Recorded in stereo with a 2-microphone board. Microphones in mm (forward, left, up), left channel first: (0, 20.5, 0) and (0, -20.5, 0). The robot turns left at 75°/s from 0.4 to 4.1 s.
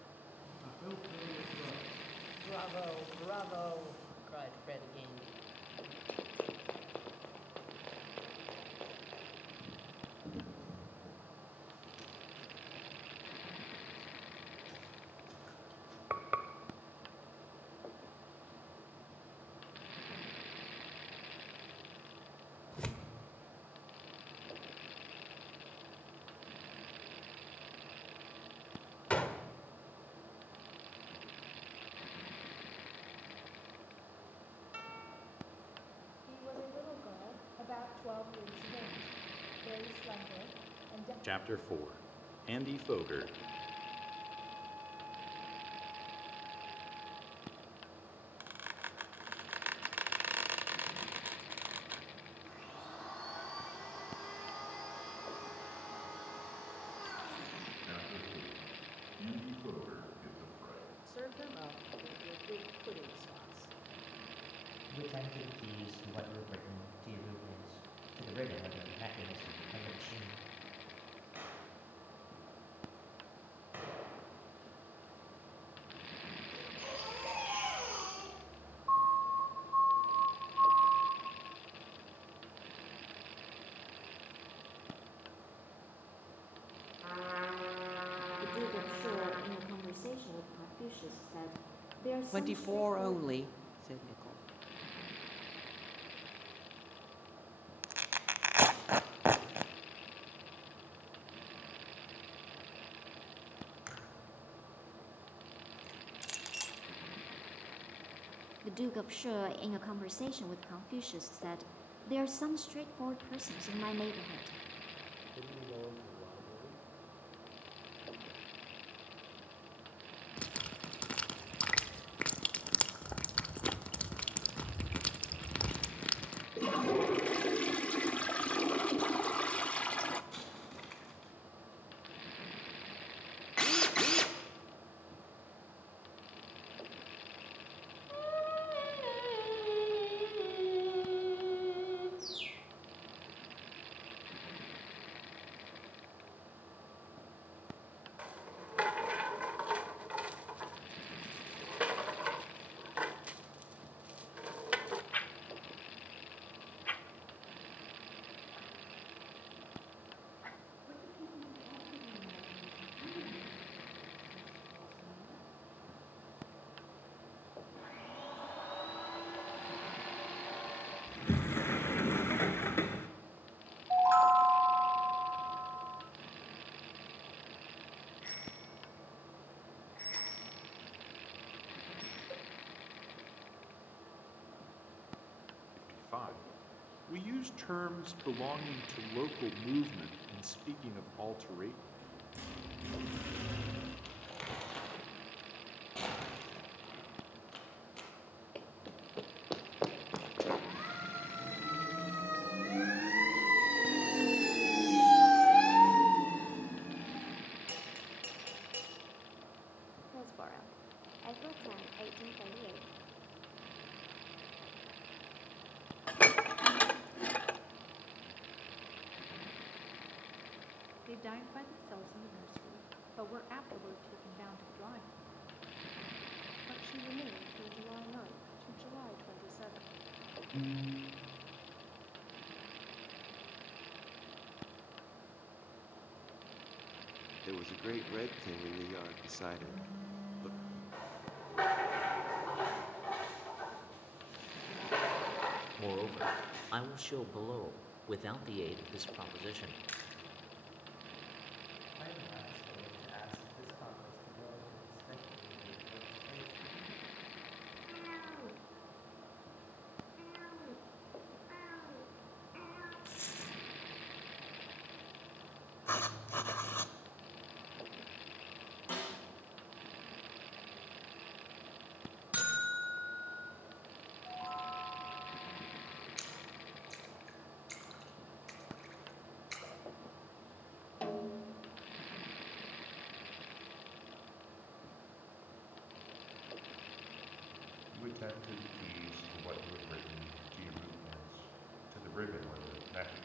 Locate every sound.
0.6 s a man speaking: 25° left, 4.5 m; by 2.0 s 80° right, 4.5 m
2.4 s a woman speaking: 125° left, 2 m; by 6.0 s 5° left, 2 m
6.1 s running footsteps: 45° left (ahead or behind), 0.8 m; by 9.3 s 30° left (ahead or behind), 5.5 m
9.5 s footsteps: 15° right (ahead or behind), 3.5 m; by 16.0 s 10° right (ahead or behind), 9 m
16.1 s frying: 45° right (ahead or behind), 1.3 m
22.7 s tearing paper: 25° left (ahead or behind), 1.5 m
29.1 s a gunshot: 30° left (ahead or behind), 1.5 m
34.7 s a guitar: 30° right (ahead or behind), 2.5 m
36.3 s a woman speaking: 15° left (ahead or behind), 2 m
41.2 s a man speaking: 10° left (ahead or behind), 1.0 m
43.4 s a flute: 55° right (ahead or behind), 1.4 m
48.4 s a squeak: 55° right (ahead or behind), 0.6 m
52.4 s a blender: 20° left (ahead or behind), 9 m
57.8 s a man speaking: 60° right (ahead or behind), 4.5 m
61.1 s a woman speaking: 10° left (ahead or behind), 1.7 m
64.9 s a man speaking: 10° right (ahead or behind), 2.5 m
71.3 s a gunshot: 50° right (ahead or behind), 3 m
76.5 s a baby crying: 40° right (ahead or behind), 5.5 m
78.9 s a siren: 20° right (ahead or behind), 6.5 m
87.0 s a trumpet: 40° right (ahead or behind), 4.5 m
88.4 s a woman speaking: 50° left (ahead or behind), 1.4 m
92.3 s a woman speaking: 5° left (ahead or behind), 0.7 m
97.8 s tearing paper: 60° right (ahead or behind), 0.6 m
103.9 s a crack: 25° right (ahead or behind), 2.5 m
106.2 s a clink: 5° right (ahead or behind), 0.7 m
108.6 s a woman speaking: 20° right (ahead or behind), 0.7 m
115.4 s a man speaking: 45° right (ahead or behind), 1.9 m
120.4 s dripping: 30° left (ahead or behind), 0.5 m
126.6 s a toilet flushing: 30° left (ahead or behind), 0.8 m
130.3 s an explosion: 10° left (ahead or behind), 3.5 m
133.6 s a drill: 20° left (ahead or behind), 1.4 m
138.1 s singing: 50° left (ahead or behind), 1.7 m
142.2 s a bird: 10° right (ahead or behind), 0.5 m
148.2 s a rattle: 35° right (ahead or behind), 0.8 m
155.1 s a whoosh: 40° left (ahead or behind), 0.6 m
160.9 s a woman speaking: 45° right (ahead or behind), 6 m
167.8 s a blender: 60° left (ahead or behind), 10 m
171.1 s a sliding door: 80° left, 1.4 m
173.9 s a chime: 75° right (ahead or behind), 0.9 m
178.2 s a bicycle bell: 40° left (ahead or behind), 7.5 m
182.3 s a cowbell: 40° left (ahead or behind), 1.0 m
185.8 s a man speaking: 25° right (ahead or behind), 0.9 m
191.8 s a rattle: 60° right (ahead or behind), 6 m
194.1 s crumpling: 15° left (ahead or behind), 4 m
198.6 s running footsteps: 30° left (ahead or behind), 0.7 m; by 200.6 s 10° left (ahead or behind), 2 m
200.7 s a siren: 75° right (ahead or behind), 5 m; by 207.3 s 55° left (ahead or behind), 3.5 m
207.7 s a bell: 55° right (ahead or behind), 3 m
210.1 s a woman speaking: 35° left (ahead or behind), 1.0 m
216.1 s dishes clattering: 35° left (ahead or behind), 0.6 m
221.1 s a woman speaking: 35° right (ahead or behind), 1.0 m
226.7 s a woman speaking: 25° left (ahead or behind), 1.4 m
230.5 s a piano: 60° left (ahead or behind), 8.5 m
237.4 s a man speaking: 10° left (ahead or behind), 0.7 m
239.5 s a phone buzzing: 5° left (ahead or behind), 6 m
240.9 s a rattle: 30° left (ahead or behind), 9.5 m
245.8 s a man speaking: 15° right (ahead or behind), 1.3 m
249.9 s chewing: 50° left (ahead or behind), 1.9 m
252.0 s a man speaking: 60° left (ahead or behind), 4.5 m
257.7 s a cat meowing: 10° right (ahead or behind), 2.5 m
263.1 s a dropped coin: 70° left (ahead or behind), 0.9 m
265.9 s writing: 65° left (ahead or behind), 0.8 m
268.9 s a snare drum: 55° left (ahead or behind), 9 m
272.3 s a buzzer: 35° right (ahead or behind), 5 m
274.2 s a chime: 55° left (ahead or behind), 1.1 m
276.2 s a splash: centre (ahead or behind), 3.5 m
281.0 s a snare drum: 30° left (ahead or behind), 1.3 m
287.9 s a man speaking: 70° right (ahead or behind), 3.5 m